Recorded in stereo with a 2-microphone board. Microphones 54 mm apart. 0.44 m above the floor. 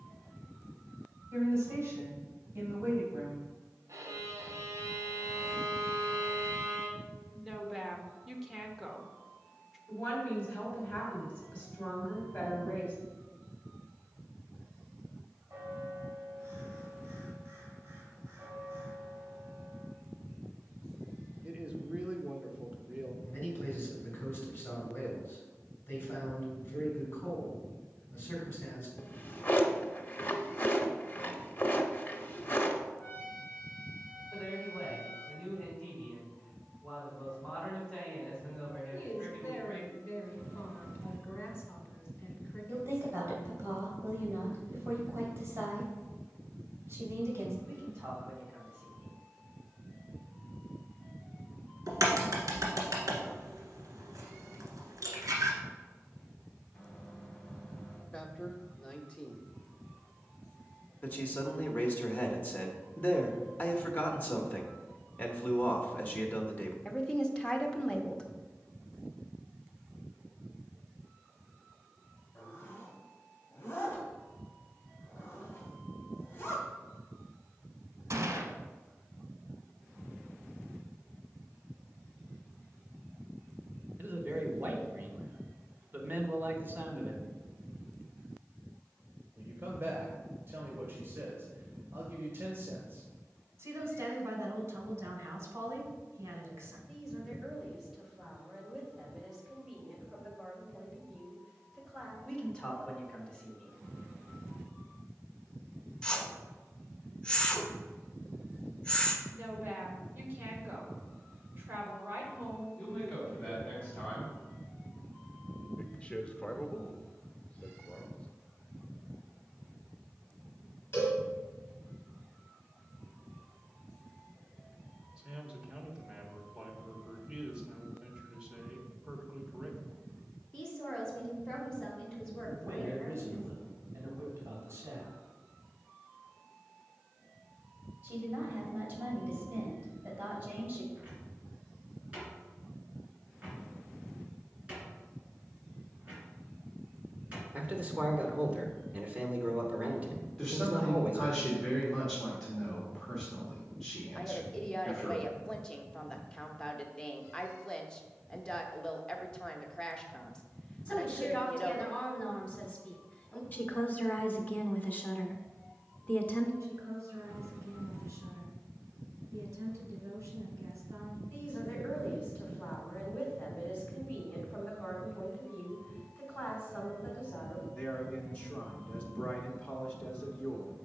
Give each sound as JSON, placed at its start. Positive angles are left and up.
{"t": 1.3, "sound": "a woman speaking", "side_deg": -50, "distance_m": 3.0}
{"t": 3.9, "sound": "a violin", "side_deg": -80, "distance_m": 1.1}
{"t": 7.3, "sound": "a woman speaking", "side_deg": -5, "distance_m": 1.0}
{"t": 9.9, "sound": "a woman speaking", "side_deg": 30, "distance_m": 3.0}
{"t": 15.5, "sound": "a bell", "side_deg": -50, "distance_m": 2.5}
{"t": 21.4, "sound": "a man speaking", "side_deg": -20, "distance_m": 0.8}
{"t": 23.2, "sound": "a man speaking", "side_deg": 35, "distance_m": 3.0}
{"t": 29.0, "sound": "a drawer", "side_deg": 35, "distance_m": 0.6}
{"t": 33.0, "sound": "a trumpet", "side_deg": 25, "distance_m": 2.0}
{"t": 34.3, "sound": "a man speaking", "side_deg": 15, "distance_m": 3.0}
{"t": 38.9, "sound": "a woman speaking", "side_deg": 50, "distance_m": 1.5}
{"t": 42.7, "sound": "a woman speaking", "side_deg": -50, "distance_m": 2.5}
{"t": 47.6, "sound": "a man speaking", "side_deg": -40, "distance_m": 3.0}
{"t": 51.9, "sound": "a crack", "side_deg": -80, "distance_m": 1.6}
{"t": 56.7, "sound": "a microwave", "side_deg": 10, "distance_m": 3.0}
{"t": 58.1, "sound": "a man speaking", "side_deg": 20, "distance_m": 0.9}
{"t": 61.0, "sound": "a man speaking", "side_deg": 30, "distance_m": 1.0}
{"t": 66.8, "sound": "a woman speaking", "side_deg": 15, "distance_m": 0.8}
{"t": 72.3, "sound": "a zipper", "side_deg": 45, "distance_m": 1.7}
{"t": 78.1, "sound": "a gunshot", "side_deg": -70, "distance_m": 0.8}
{"t": 84.0, "sound": "a man speaking", "side_deg": -40, "distance_m": 1.0}
{"t": 89.4, "sound": "a man speaking", "side_deg": -45, "distance_m": 1.1}
{"t": 93.6, "sound": "a woman speaking", "side_deg": -55, "distance_m": 1.8}
{"t": 96.9, "sound": "a woman speaking", "side_deg": -5, "distance_m": 2.0}
{"t": 102.2, "sound": "a man speaking", "side_deg": 15, "distance_m": 1.4}
{"t": 106.0, "sound": "a whoosh", "side_deg": 15, "distance_m": 0.7}
{"t": 109.3, "sound": "a woman speaking", "side_deg": -35, "distance_m": 1.9}
{"t": 112.8, "sound": "a man speaking", "side_deg": 20, "distance_m": 3.0}
{"t": 115.8, "sound": "a man speaking", "side_deg": 20, "distance_m": 0.9}
{"t": 120.9, "sound": "a cowbell", "side_deg": 50, "distance_m": 2.0}
{"t": 125.2, "sound": "a man speaking", "side_deg": -15, "distance_m": 1.3}
{"t": 130.5, "sound": "a woman speaking", "side_deg": 15, "distance_m": 2.5}
{"t": 132.6, "sound": "a man speaking", "side_deg": -50, "distance_m": 2.5}
{"t": 138.0, "sound": "a woman speaking", "side_deg": -30, "distance_m": 2.0}
{"t": 140.9, "sound": "a cupboard door", "side_deg": -25, "distance_m": 3.0}
{"t": 147.5, "sound": "a man speaking", "side_deg": -25, "distance_m": 0.8}
{"t": 150.4, "sound": "a man speaking", "side_deg": 10, "distance_m": 1.5}
{"t": 154.2, "sound": "a woman speaking", "side_deg": 15, "distance_m": 0.8}
{"t": 160.8, "sound": "a woman speaking", "side_deg": 20, "distance_m": 1.3}
{"t": 163.5, "sound": "a woman speaking", "side_deg": 30, "distance_m": 0.8}
{"t": 166.6, "sound": "a woman speaking", "side_deg": -65, "distance_m": 2.5}
{"t": 171.3, "sound": "a woman speaking", "side_deg": 40, "distance_m": 3.0}
{"t": 177.8, "sound": "a man speaking", "side_deg": 20, "distance_m": 1.0}